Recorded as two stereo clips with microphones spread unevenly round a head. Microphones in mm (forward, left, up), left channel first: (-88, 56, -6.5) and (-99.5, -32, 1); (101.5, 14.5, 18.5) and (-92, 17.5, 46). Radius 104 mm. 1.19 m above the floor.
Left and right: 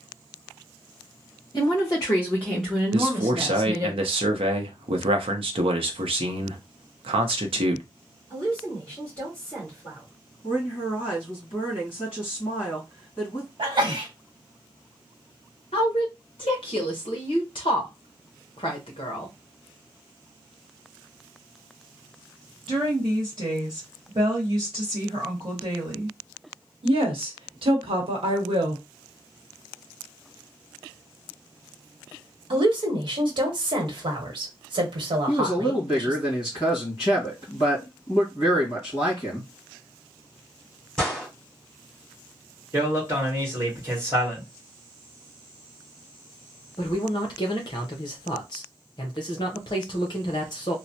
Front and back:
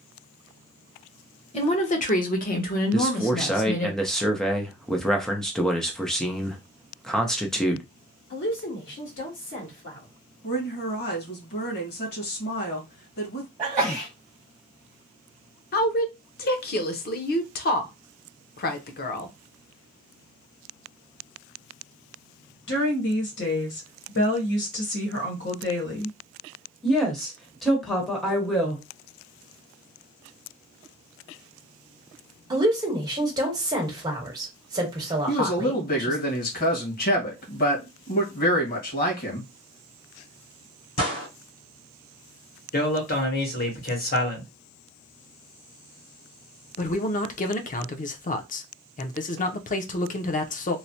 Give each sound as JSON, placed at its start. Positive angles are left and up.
{"t": 1.5, "sound": "a woman speaking", "azimuth_deg": 45, "distance_m": 1.0}
{"t": 2.9, "sound": "a man speaking", "azimuth_deg": -90, "distance_m": 0.6}
{"t": 8.3, "sound": "a woman speaking", "azimuth_deg": 0, "distance_m": 1.8}
{"t": 10.4, "sound": "a woman speaking", "azimuth_deg": 30, "distance_m": 1.4}
{"t": 13.6, "sound": "a sneeze", "azimuth_deg": -105, "distance_m": 1.2}
{"t": 15.7, "sound": "a woman speaking", "azimuth_deg": 35, "distance_m": 0.7}
{"t": 22.7, "sound": "a woman speaking", "azimuth_deg": -30, "distance_m": 1.3}
{"t": 26.8, "sound": "a woman speaking", "azimuth_deg": -90, "distance_m": 0.9}
{"t": 32.5, "sound": "a woman speaking", "azimuth_deg": -110, "distance_m": 1.1}
{"t": 35.3, "sound": "a man speaking", "azimuth_deg": 30, "distance_m": 1.4}
{"t": 41.0, "sound": "a gunshot", "azimuth_deg": 0, "distance_m": 2.0}
{"t": 42.7, "sound": "a man speaking", "azimuth_deg": -25, "distance_m": 1.2}
{"t": 46.8, "sound": "a man speaking", "azimuth_deg": 35, "distance_m": 0.6}